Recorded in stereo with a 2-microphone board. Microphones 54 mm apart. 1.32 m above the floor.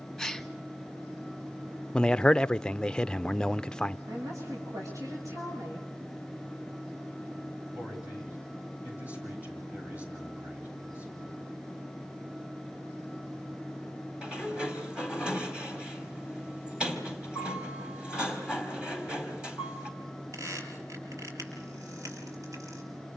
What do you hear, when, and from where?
0.2 s a gasp: centre (ahead or behind), 1.9 m
1.9 s a man speaking: 15° left (ahead or behind), 0.6 m
4.1 s a woman speaking: 85° right, 7 m
7.8 s a man speaking: 25° right (ahead or behind), 8.5 m
14.2 s a sliding door: 15° right (ahead or behind), 4.5 m
20.3 s a squeak: 75° right (ahead or behind), 6 m